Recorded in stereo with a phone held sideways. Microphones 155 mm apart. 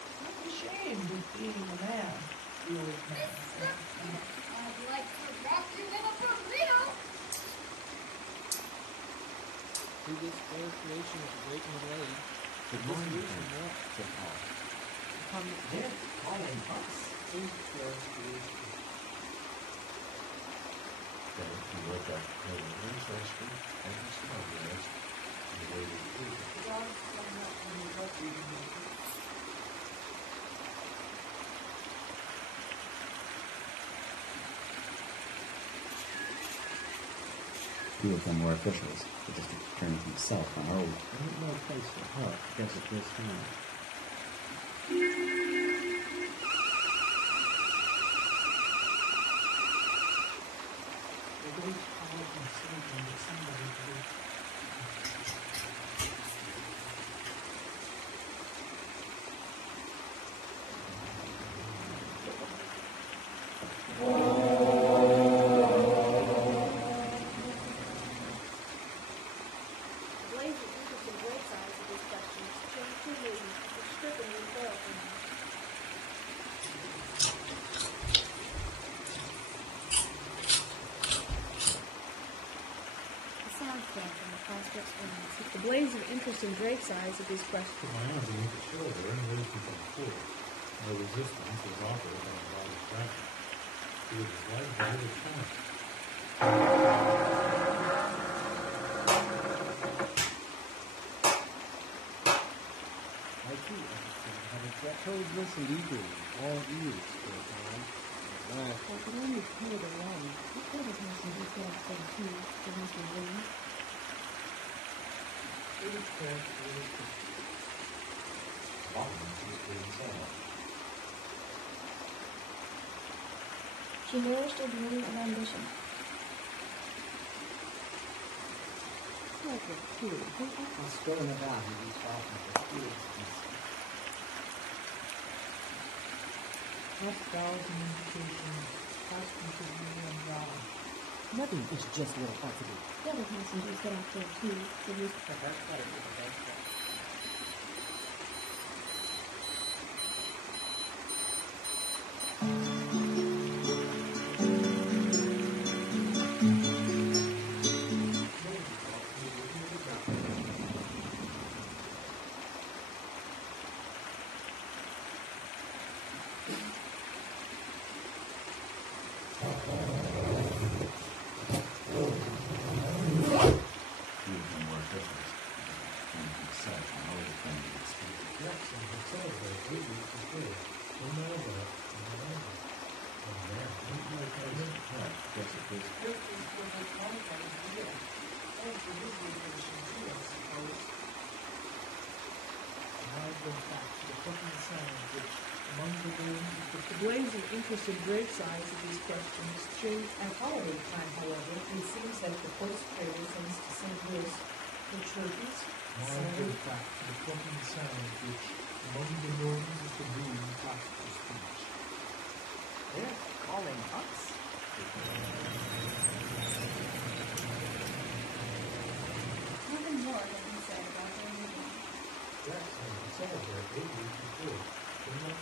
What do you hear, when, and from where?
0.2 s a woman speaking: 40° right (ahead or behind), 2.5 m
3.1 s a shout: 70° right (ahead or behind), 2.0 m
7.3 s a dropped coin: 15° right (ahead or behind), 1.5 m
10.1 s a man speaking: 40° right (ahead or behind), 0.7 m
12.7 s a man speaking: centre (ahead or behind), 0.9 m
15.7 s a man speaking: 55° right (ahead or behind), 4.5 m
17.3 s a man speaking: 50° right (ahead or behind), 2 m
21.4 s a man speaking: 30° right (ahead or behind), 2 m
26.5 s a woman speaking: 70° right (ahead or behind), 4.5 m
28.9 s a dropped coin: 10° left (ahead or behind), 1.0 m
35.9 s a camera shutter: 55° left (ahead or behind), 1.4 m
38.0 s a man speaking: 65° left (ahead or behind), 0.9 m
41.1 s a man speaking: 80° right, 0.8 m
44.9 s a ringtone: 65° right (ahead or behind), 1.5 m
46.4 s an alarm: 20° right (ahead or behind), 1.6 m
51.4 s a woman speaking: 50° right (ahead or behind), 3 m
55.0 s a pop: 55° right (ahead or behind), 5 m
60.7 s a splash: 35° right (ahead or behind), 1.1 m
63.9 s singing: 35° left (ahead or behind), 1.1 m
70.2 s a woman speaking: 35° right (ahead or behind), 1.9 m
76.6 s chewing: 45° left (ahead or behind), 1.5 m
83.4 s a woman speaking: 10° right (ahead or behind), 1.0 m
85.5 s a woman speaking: 65° left (ahead or behind), 0.5 m
87.8 s a man speaking: 65° left (ahead or behind), 1.2 m
94.8 s a squeak: 15° left (ahead or behind), 1.1 m
99.1 s a clap: 40° right (ahead or behind), 3 m
103.4 s a man speaking: 75° left (ahead or behind), 1.2 m
105.0 s a man speaking: 25° left (ahead or behind), 0.5 m
108.9 s a woman speaking: 55° right (ahead or behind), 0.6 m
110.7 s a woman speaking: 10° left (ahead or behind), 1.4 m
115.8 s a man speaking: 55° right (ahead or behind), 3.5 m
118.8 s a man speaking: 50° right (ahead or behind), 3.5 m
124.1 s a woman speaking: 35° right (ahead or behind), 1.0 m
129.4 s a woman speaking: 10° right (ahead or behind), 0.9 m
130.8 s a man speaking: 75° right (ahead or behind), 1.7 m
132.6 s frying: 15° left (ahead or behind), 0.6 m
137.0 s a woman speaking: 65° left (ahead or behind), 1.1 m
141.3 s a man speaking: 30° right (ahead or behind), 0.5 m
143.0 s a woman speaking: 30° right (ahead or behind), 1.2 m
145.3 s a man speaking: 60° right (ahead or behind), 0.8 m
146.6 s an alarm clock: 80° right, 3 m
152.4 s a guitar: 30° left (ahead or behind), 1.2 m
158.3 s a man speaking: 80° right, 3.5 m
160.1 s an explosion: 30° right (ahead or behind), 0.6 m
166.5 s a snare drum: 65° right (ahead or behind), 4.5 m
169.4 s a zipper: 55° right (ahead or behind), 2.5 m
174.2 s a man speaking: 35° right (ahead or behind), 2.5 m
178.4 s a man speaking: 75° right (ahead or behind), 2 m
183.8 s a man speaking: 65° right (ahead or behind), 1.1 m
186.0 s a woman speaking: 75° right (ahead or behind), 5 m
193.0 s a man speaking: 45° right (ahead or behind), 1.8 m
196.9 s a woman speaking: 75° right (ahead or behind), 1.3 m
200.2 s a woman speaking: 50° right (ahead or behind), 3.5 m
205.9 s a man speaking: 40° right (ahead or behind), 1.6 m
212.9 s a man speaking: 15° left (ahead or behind), 1.4 m
214.9 s a squeak: 55° right (ahead or behind), 0.6 m
219.7 s a woman speaking: 55° right (ahead or behind), 3 m
222.4 s a man speaking: 80° right, 4 m